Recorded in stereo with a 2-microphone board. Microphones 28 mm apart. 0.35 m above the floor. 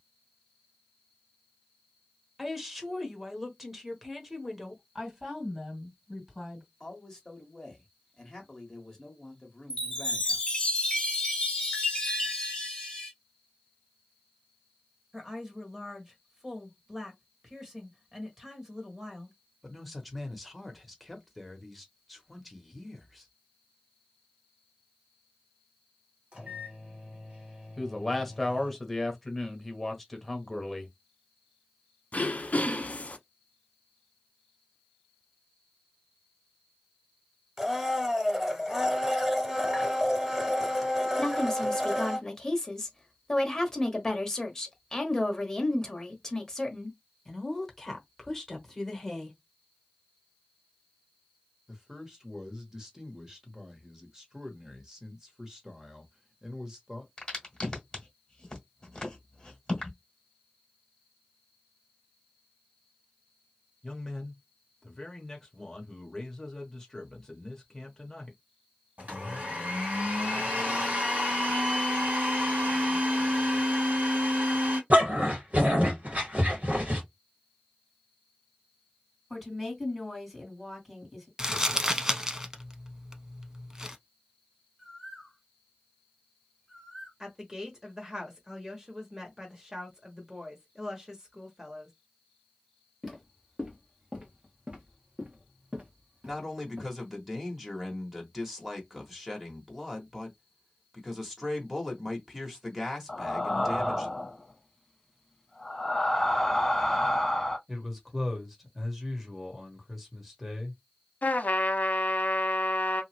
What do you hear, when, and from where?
2.4 s a woman speaking: 10° right (ahead or behind), 1.0 m
5.0 s a woman speaking: 10° right (ahead or behind), 2.5 m
6.8 s a man speaking: 15° left (ahead or behind), 1.6 m
9.7 s a chime: 25° left (ahead or behind), 1.5 m
15.1 s a woman speaking: 15° right (ahead or behind), 1.4 m
19.6 s a man speaking: centre (ahead or behind), 0.8 m
26.3 s a microwave: 35° right (ahead or behind), 1.6 m
27.8 s a man speaking: 5° left (ahead or behind), 1.1 m
32.1 s throat clearing: 55° left (ahead or behind), 0.7 m
37.6 s a blender: 10° right (ahead or behind), 1.2 m
41.2 s a woman speaking: 15° left (ahead or behind), 1.0 m
47.2 s a woman speaking: 15° left (ahead or behind), 1.1 m
51.7 s a man speaking: 20° right (ahead or behind), 1.1 m
57.2 s a crack: 25° left (ahead or behind), 1.6 m
63.8 s a man speaking: 10° left (ahead or behind), 0.9 m
69.0 s a blender: 60° right (ahead or behind), 2.5 m
74.9 s a dog barking: 55° right (ahead or behind), 1.7 m
79.3 s a woman speaking: 5° right (ahead or behind), 2.5 m
81.4 s crumpling: 20° right (ahead or behind), 0.5 m
84.8 s a bird: centre (ahead or behind), 1.3 m
87.2 s a woman speaking: 15° right (ahead or behind), 0.9 m
93.0 s footsteps: 5° right (ahead or behind), 1.8 m; by 96.9 s 75° right (ahead or behind), 1.6 m
96.2 s a man speaking: 10° right (ahead or behind), 1.1 m
103.1 s breathing: 10° left (ahead or behind), 0.6 m
107.7 s a man speaking: 5° right (ahead or behind), 1.5 m
111.2 s a trumpet: 70° left (ahead or behind), 0.5 m